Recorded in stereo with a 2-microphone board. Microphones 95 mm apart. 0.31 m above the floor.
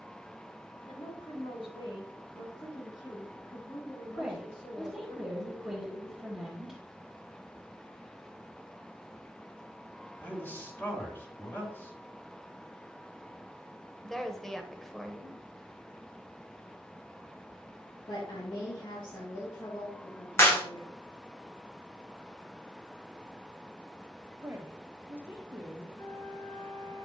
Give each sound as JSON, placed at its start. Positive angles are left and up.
{"t": 0.9, "sound": "a woman speaking", "side_deg": 70, "distance_m": 3.5}
{"t": 4.2, "sound": "a woman speaking", "side_deg": 0, "distance_m": 2.5}
{"t": 10.2, "sound": "a man speaking", "side_deg": 20, "distance_m": 3.5}
{"t": 14.0, "sound": "a woman speaking", "side_deg": 5, "distance_m": 0.9}
{"t": 18.1, "sound": "a woman speaking", "side_deg": 65, "distance_m": 2.5}
{"t": 20.4, "sound": "a clap", "side_deg": 30, "distance_m": 1.5}
{"t": 24.4, "sound": "a woman speaking", "side_deg": -25, "distance_m": 1.5}
{"t": 26.0, "sound": "a flute", "side_deg": 80, "distance_m": 4.0}